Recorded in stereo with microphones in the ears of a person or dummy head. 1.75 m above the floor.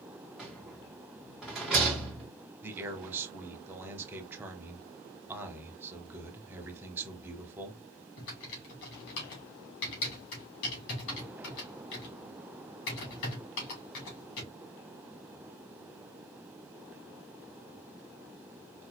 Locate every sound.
0.4 s a rattle: centre (ahead or behind), 1.2 m
2.6 s a man speaking: 10° right (ahead or behind), 0.9 m
8.2 s typing on a keyboard: 70° left (ahead or behind), 2 m